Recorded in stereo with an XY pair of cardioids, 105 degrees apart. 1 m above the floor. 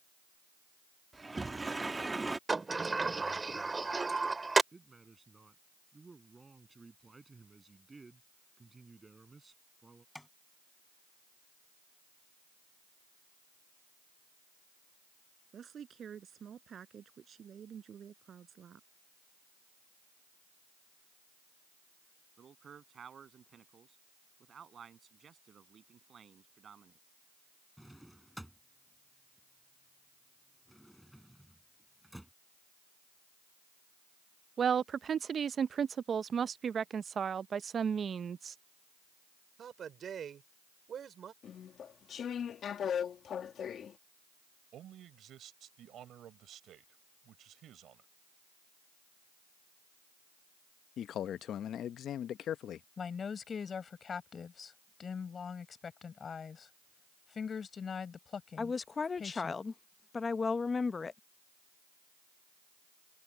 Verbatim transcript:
It matters not. You were wrong to reply to him as you did, continued Aramis, follow. Leslie carried a small package which she laid in Julia Cloud's lap. Little curved towers and pinnacles, with outlines suggestive of leaping flames, predominate. Well, propensities and principles must be reconciled by some means. Papa Day, where's my... Chewing Apple, Part thirty. Only exists the honor of the state, which is his honor. He called her to him and examined it carefully. My nosegays are for captives, dim, long, expectant eyes. Fingers denied the plucking. I was quite a patient child, but I well remember it.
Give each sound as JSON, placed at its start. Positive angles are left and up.
{"t": 1.1, "sound": "a sliding door", "azimuth_deg": -15}
{"t": 2.5, "sound": "a sliding door", "azimuth_deg": -20}
{"t": 4.7, "sound": "a man speaking", "azimuth_deg": -20}
{"t": 10.2, "sound": "tapping", "azimuth_deg": 10}
{"t": 15.5, "sound": "a woman speaking", "azimuth_deg": -50}
{"t": 22.4, "sound": "a man speaking", "azimuth_deg": -45}
{"t": 27.8, "sound": "a drawer", "azimuth_deg": 0}
{"t": 34.6, "sound": "a woman speaking", "azimuth_deg": -45}
{"t": 39.6, "sound": "a man speaking", "azimuth_deg": -50}
{"t": 41.4, "sound": "chewing", "azimuth_deg": 55}
{"t": 44.7, "sound": "a man speaking", "azimuth_deg": -65}
{"t": 51.0, "sound": "a man speaking", "azimuth_deg": 65}
{"t": 53.0, "sound": "a woman speaking", "azimuth_deg": 40}
{"t": 58.6, "sound": "a woman speaking", "azimuth_deg": 30}